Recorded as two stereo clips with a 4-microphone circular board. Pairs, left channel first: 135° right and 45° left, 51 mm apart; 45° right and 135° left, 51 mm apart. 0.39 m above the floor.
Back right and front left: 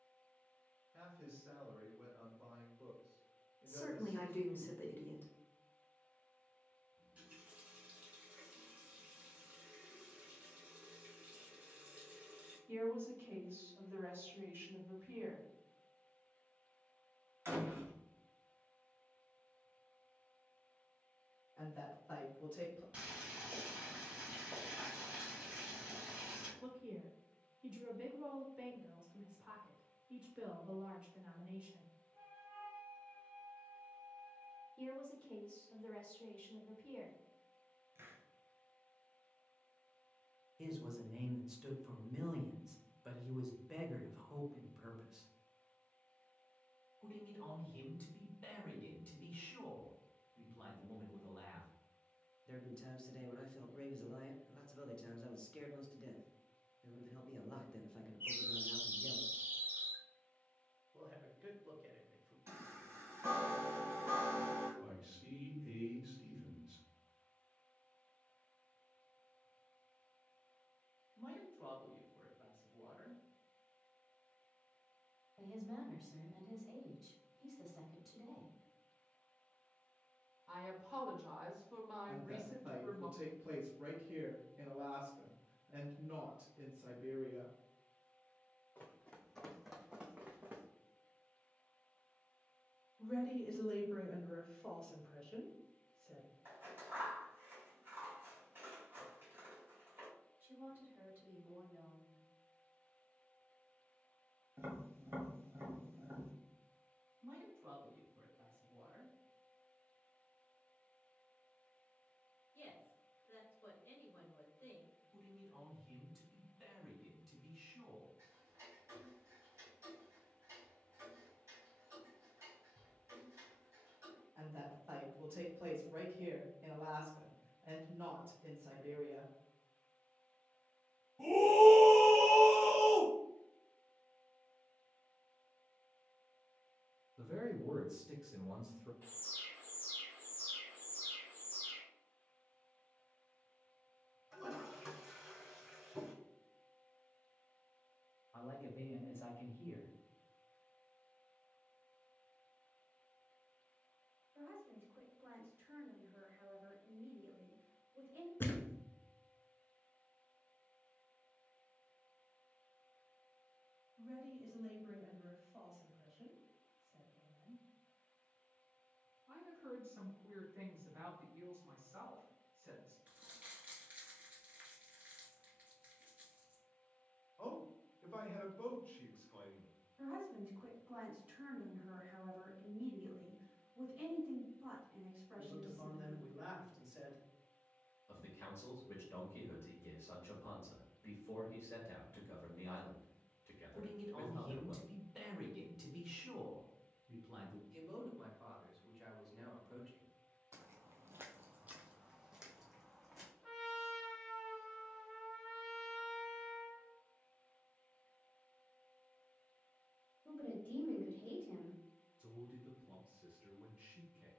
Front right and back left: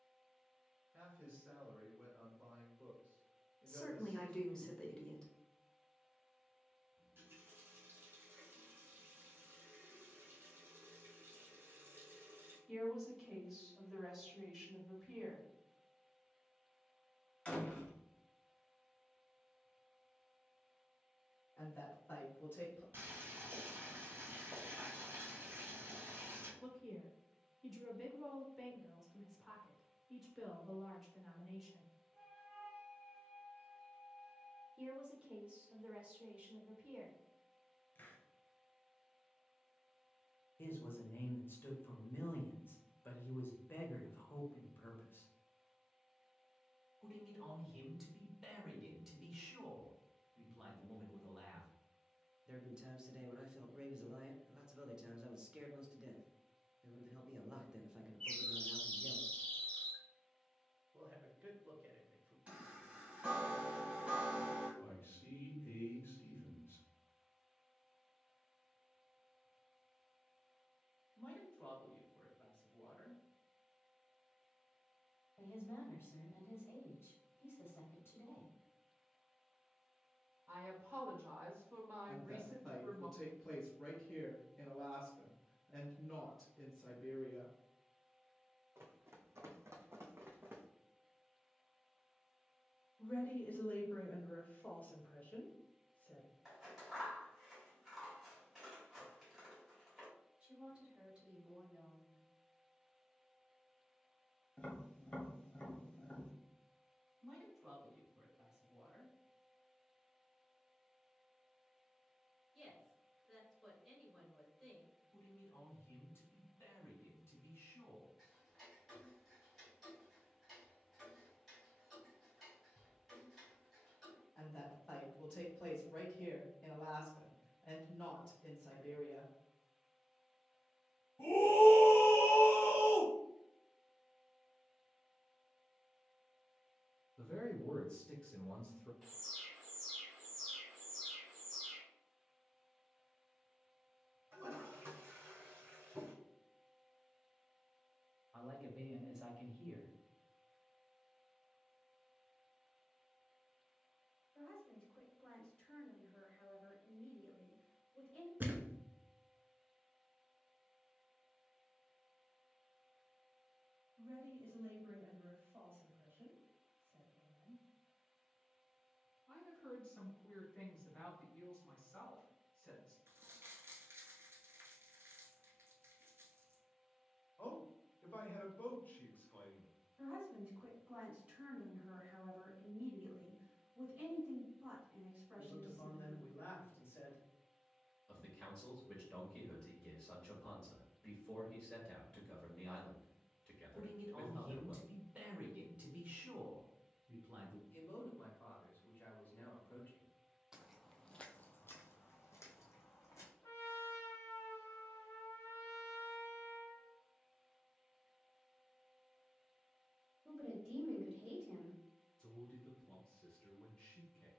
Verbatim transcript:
Half his salary went on buying books. And "Certainly I do," said the idiot. Here was a case of the restoration of a peer. And that fight will take place. Look here. He drew a big roll of bank bills from his pocket, each bill of a large denomination. Here was a case of the restoration of a peer. His was a name that stood for millions, but he was beggared of hope and purpose. "Putting it on him to be buried in, to be sure," replied the woman with a laugh. "There have been times today when I felt brave as a lion, and lots of other times I was scared most to death. It would have helped me a lot then if I could open my mouth and yell." We'll have a good look at it if we... By C A Stephens. Might I trouble you for a glass of water? His manner, sir, and his age. He's the second today. I apologize for my and recent that fight will take place right here in Alaska, and not in Siberia. "Reddy is laboring under a false impression," said. She wanted her to be more known. Might I trouble you for a glass of water? Yes, that's what anyone would think. Putting it on him to be buried in, to be sure. And that fight will take place right here in Alaska, and not in Siberia. The very word sticks in one's throat. Unlike a band as I can hear. Her husband's quick glance turned on her, however, immediately, with in "Reddy is laboring under a false impression," said Anne. "I have heard some queer things about the eels myself," said Miss "Oh, if I had a boat!" she exclaimed. Her husband's quick glance turned on her, however, immediately, with anything but an expression of sympathy. We looked upon them and we laughed and said, "Of the counsels which Don Quixote gave Sancho Panza before he set out to govern the island, together putting it on him to be buried in, to be sure," replied the, "the abode of my fathers, which I was now approaching." Oh, but a demon could hate him. So did the plump sister when she came.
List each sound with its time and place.
0.9 s a man speaking: 90° left, 1.5 m
3.7 s a woman speaking: 110° right, 1.0 m
7.0 s a running tap: 100° left, 1.5 m
12.7 s a woman speaking: 55° left, 1.7 m
17.4 s a door slam: 20° left, 1.7 m
21.6 s a woman speaking: 75° right, 1.3 m
22.9 s boiling: 105° left, 1.7 m
26.6 s a woman speaking: 50° left, 1.0 m
32.1 s a flute: 45° left, 2 m
34.8 s a woman speaking: 175° left, 0.8 m
38.0 s a hiss: 10° left, 0.6 m
40.6 s a man speaking: 30° right, 1.1 m
47.0 s a man speaking: 145° right, 1.4 m
52.5 s a man speaking: 175° right, 0.8 m
58.2 s a bird: 20° left, 1.1 m
60.9 s a man speaking: 95° left, 1.0 m
62.5 s a chime: 70° left, 1.6 m
64.8 s a man speaking: 30° right, 1.6 m
71.2 s a man speaking: 105° right, 1.2 m
75.4 s a woman speaking: 45° right, 2 m
80.5 s a woman speaking: 115° left, 1.9 m
82.1 s a woman speaking: 35° left, 1.2 m
88.8 s running footsteps: 170° left, 1.1 m; by 90.6 s 90° left, 1.1 m
93.0 s a woman speaking: 70° right, 1.0 m
96.5 s scissors: 55° left, 1.8 m
100.4 s a woman speaking: 70° left, 1.7 m
104.6 s tapping: 20° left, 1.1 m
107.2 s a man speaking: 50° left, 2 m
112.5 s a woman speaking: 125° right, 1.8 m
115.1 s a man speaking: 55° right, 2 m
118.2 s ticking: 40° left, 2 m
124.3 s a woman speaking: 20° left, 1.9 m
131.2 s a scream: 45° right, 2 m
137.2 s a man speaking: 10° right, 0.8 m
139.0 s an alarm: 120° right, 2 m
144.3 s a toilet flushing: 125° left, 2 m
148.3 s a man speaking: 145° right, 1.4 m
154.3 s a woman speaking: 20° left, 1.7 m
158.4 s a thud: 175° right, 0.6 m
164.0 s a woman speaking: 130° left, 1.9 m
169.3 s a woman speaking: 20° left, 1.9 m
173.1 s crumpling: 100° left, 1.2 m
177.4 s a man speaking: 85° right, 1.1 m
180.0 s a woman speaking: 85° left, 2 m
185.3 s a man speaking: 35° right, 1.6 m
188.1 s a man speaking: 125° right, 1.1 m
193.7 s a man speaking: 110° left, 0.9 m
197.7 s a man speaking: 45° right, 1.3 m
200.5 s footsteps: 60° left, 0.7 m; by 203.3 s 45° right, 1.4 m
203.4 s a trumpet: 45° right, 1.0 m
210.2 s a woman speaking: 160° right, 1.1 m
212.2 s a man speaking: 10° left, 1.1 m